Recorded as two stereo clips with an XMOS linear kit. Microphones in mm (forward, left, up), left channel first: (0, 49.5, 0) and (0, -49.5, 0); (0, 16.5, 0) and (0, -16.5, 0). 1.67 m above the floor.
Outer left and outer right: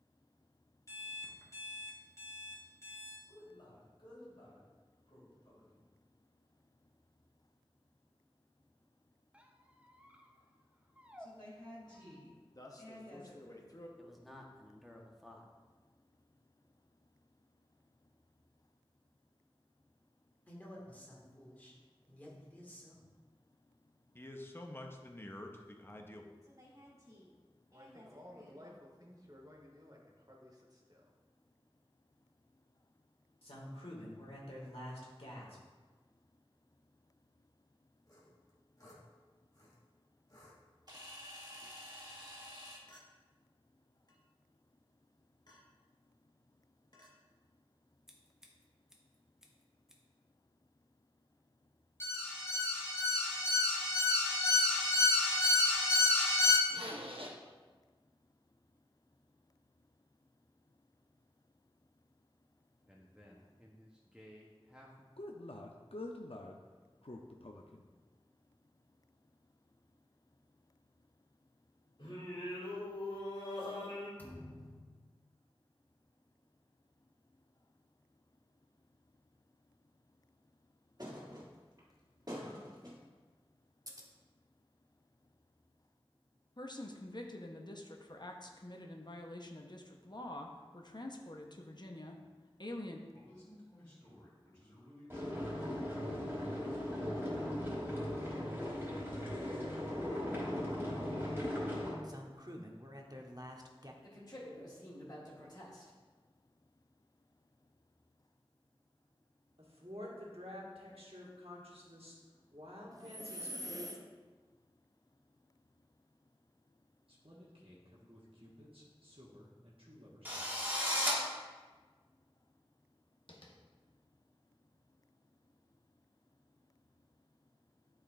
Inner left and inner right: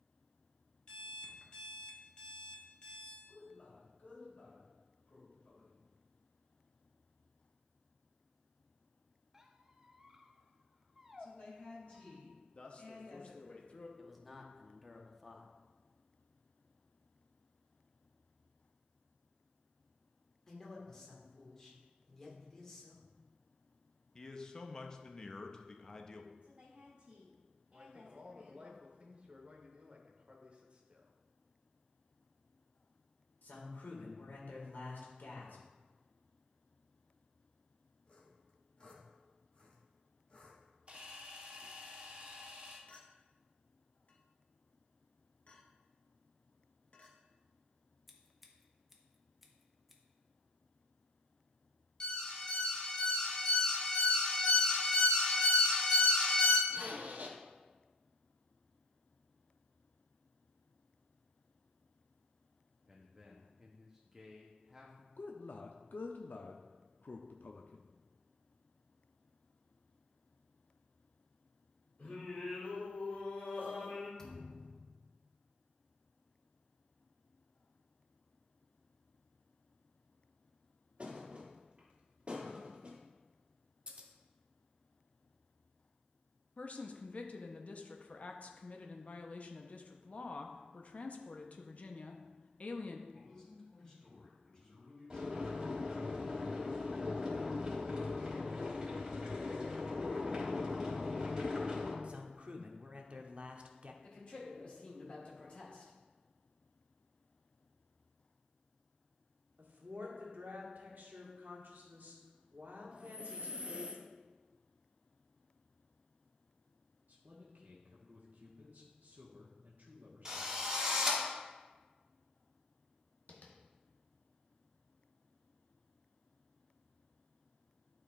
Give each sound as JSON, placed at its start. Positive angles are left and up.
{"t": 0.9, "sound": "an alarm clock", "side_deg": 30, "distance_m": 1.2}
{"t": 3.3, "sound": "a man speaking", "side_deg": 60, "distance_m": 3.0}
{"t": 9.3, "sound": "a squeak", "side_deg": -10, "distance_m": 0.6}
{"t": 11.2, "sound": "a woman speaking", "side_deg": 50, "distance_m": 3.0}
{"t": 12.6, "sound": "a man speaking", "side_deg": 35, "distance_m": 0.8}
{"t": 14.0, "sound": "a man speaking", "side_deg": 0, "distance_m": 1.1}
{"t": 20.5, "sound": "a man speaking", "side_deg": 15, "distance_m": 1.8}
{"t": 24.1, "sound": "a man speaking", "side_deg": 25, "distance_m": 0.7}
{"t": 26.4, "sound": "a woman speaking", "side_deg": -40, "distance_m": 3.0}
{"t": 27.7, "sound": "a man speaking", "side_deg": -40, "distance_m": 1.3}
{"t": 33.4, "sound": "a man speaking", "side_deg": 80, "distance_m": 2.0}
{"t": 38.1, "sound": "sawing", "side_deg": 40, "distance_m": 1.6}
{"t": 40.9, "sound": "a camera shutter", "side_deg": -45, "distance_m": 1.6}
{"t": 42.9, "sound": "a clink", "side_deg": 45, "distance_m": 1.1}
{"t": 48.1, "sound": "scissors", "side_deg": -5, "distance_m": 0.8}
{"t": 52.0, "sound": "an alarm", "side_deg": 25, "distance_m": 1.3}
{"t": 56.7, "sound": "a zipper", "side_deg": -65, "distance_m": 1.0}
{"t": 62.9, "sound": "a man speaking", "side_deg": -10, "distance_m": 0.7}
{"t": 65.2, "sound": "a man speaking", "side_deg": 70, "distance_m": 0.5}
{"t": 72.0, "sound": "singing", "side_deg": 60, "distance_m": 3.0}
{"t": 74.2, "sound": "a thud", "side_deg": 20, "distance_m": 1.0}
{"t": 81.0, "sound": "a thud", "side_deg": -40, "distance_m": 1.9}
{"t": 83.9, "sound": "scissors", "side_deg": -40, "distance_m": 0.9}
{"t": 86.6, "sound": "a woman speaking", "side_deg": 45, "distance_m": 0.8}
{"t": 93.1, "sound": "a man speaking", "side_deg": 35, "distance_m": 3.0}
{"t": 95.1, "sound": "boiling", "side_deg": -25, "distance_m": 3.0}
{"t": 102.0, "sound": "a man speaking", "side_deg": -40, "distance_m": 0.8}
{"t": 104.0, "sound": "a man speaking", "side_deg": 40, "distance_m": 2.0}
{"t": 109.6, "sound": "a woman speaking", "side_deg": -75, "distance_m": 1.6}
{"t": 112.9, "sound": "breathing", "side_deg": -35, "distance_m": 0.6}
{"t": 117.1, "sound": "a man speaking", "side_deg": -65, "distance_m": 1.3}
{"t": 120.2, "sound": "a drill", "side_deg": -20, "distance_m": 1.6}
{"t": 123.3, "sound": "tapping", "side_deg": 60, "distance_m": 1.0}